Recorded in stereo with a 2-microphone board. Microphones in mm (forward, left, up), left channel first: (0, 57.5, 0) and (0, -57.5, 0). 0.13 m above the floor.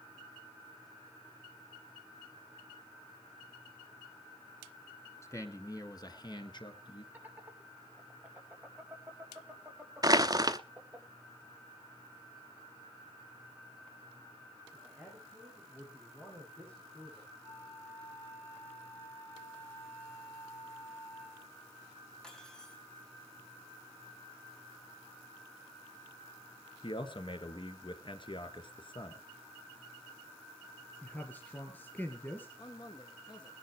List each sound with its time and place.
5.2 s a man speaking: 25° left (ahead or behind), 1.8 m; by 7.0 s 45° left (ahead or behind), 2 m
7.1 s laughter: 15° right (ahead or behind), 3 m
10.0 s crushing: 35° right (ahead or behind), 0.8 m
14.7 s a man speaking: 10° left (ahead or behind), 9.5 m
17.4 s a flute: 15° left (ahead or behind), 1.4 m
22.2 s cutlery clinking: 5° left (ahead or behind), 4 m
26.8 s a man speaking: 50° left (ahead or behind), 1.9 m
31.0 s a man speaking: 15° left (ahead or behind), 2.5 m
32.6 s a man speaking: 45° left (ahead or behind), 1.6 m